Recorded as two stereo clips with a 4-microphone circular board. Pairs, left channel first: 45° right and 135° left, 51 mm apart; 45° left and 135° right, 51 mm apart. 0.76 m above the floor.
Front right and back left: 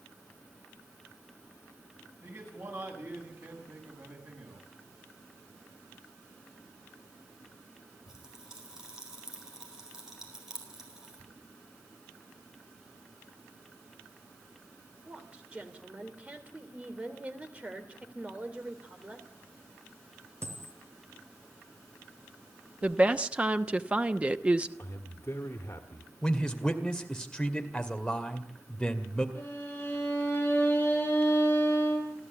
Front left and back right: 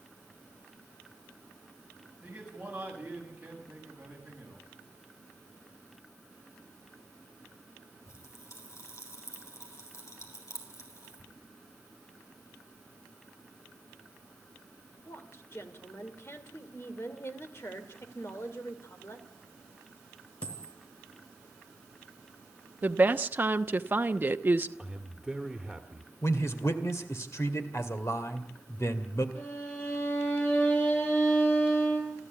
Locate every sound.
2.2 s a man speaking: 155° left, 6.5 m
8.1 s a pop: 60° left, 4 m
15.1 s a woman speaking: 75° left, 2.5 m
20.4 s a dropped coin: 110° left, 3.5 m
22.8 s a woman speaking: 170° right, 0.9 m
24.8 s a man speaking: 45° right, 1.6 m
26.2 s a man speaking: 30° left, 2 m
29.4 s a violin: 5° left, 9 m